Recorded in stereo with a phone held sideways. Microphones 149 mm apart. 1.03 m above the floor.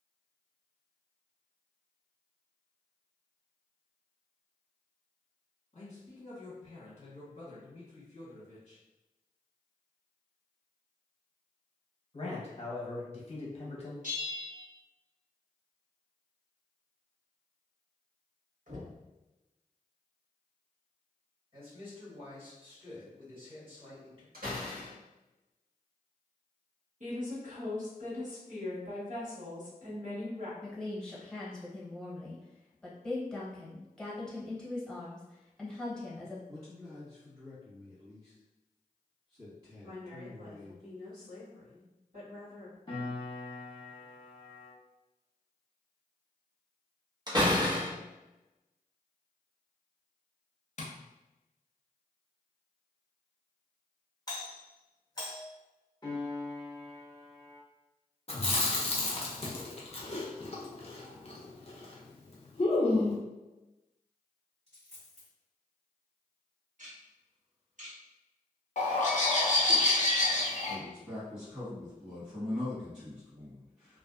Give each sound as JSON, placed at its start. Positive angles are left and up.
{"t": 5.7, "sound": "a man speaking", "side_deg": 55, "distance_m": 1.0}
{"t": 12.1, "sound": "a man speaking", "side_deg": 45, "distance_m": 0.7}
{"t": 14.0, "sound": "a bell", "side_deg": -65, "distance_m": 1.2}
{"t": 18.7, "sound": "knocking", "side_deg": -65, "distance_m": 1.1}
{"t": 21.5, "sound": "a man speaking", "side_deg": -35, "distance_m": 1.7}
{"t": 24.3, "sound": "a door slam", "side_deg": -85, "distance_m": 1.2}
{"t": 27.0, "sound": "a woman speaking", "side_deg": -55, "distance_m": 1.2}
{"t": 30.6, "sound": "a woman speaking", "side_deg": 5, "distance_m": 0.8}
{"t": 36.5, "sound": "a man speaking", "side_deg": -30, "distance_m": 1.9}
{"t": 39.8, "sound": "a woman speaking", "side_deg": -70, "distance_m": 1.4}
{"t": 42.9, "sound": "a piano", "side_deg": 35, "distance_m": 1.0}
{"t": 47.3, "sound": "a door slam", "side_deg": -30, "distance_m": 0.7}
{"t": 50.8, "sound": "tapping", "side_deg": 55, "distance_m": 0.5}
{"t": 54.3, "sound": "a doorbell", "side_deg": 25, "distance_m": 1.0}
{"t": 56.0, "sound": "a piano", "side_deg": 25, "distance_m": 1.0}
{"t": 58.3, "sound": "chewing", "side_deg": 45, "distance_m": 0.6}
{"t": 64.7, "sound": "a dropped coin", "side_deg": -45, "distance_m": 1.7}
{"t": 66.8, "sound": "ticking", "side_deg": -55, "distance_m": 1.0}
{"t": 68.8, "sound": "a bird", "side_deg": 55, "distance_m": 0.6}
{"t": 70.7, "sound": "a man speaking", "side_deg": -15, "distance_m": 1.4}